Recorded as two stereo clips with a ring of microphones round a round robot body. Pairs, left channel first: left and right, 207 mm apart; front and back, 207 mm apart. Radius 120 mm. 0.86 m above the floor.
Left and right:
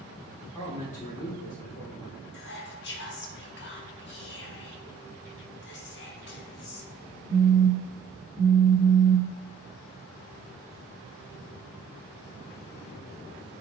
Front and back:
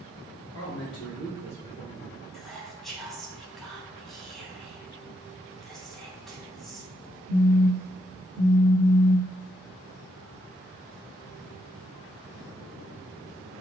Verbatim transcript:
Parliamentary loop is important. You have just begun hearing the sentence.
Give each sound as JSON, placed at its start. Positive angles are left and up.
{"t": 0.5, "sound": "a man speaking", "azimuth_deg": 20, "distance_m": 2.5}
{"t": 2.3, "sound": "whispering", "azimuth_deg": 90, "distance_m": 1.1}
{"t": 7.3, "sound": "a phone buzzing", "azimuth_deg": 175, "distance_m": 0.9}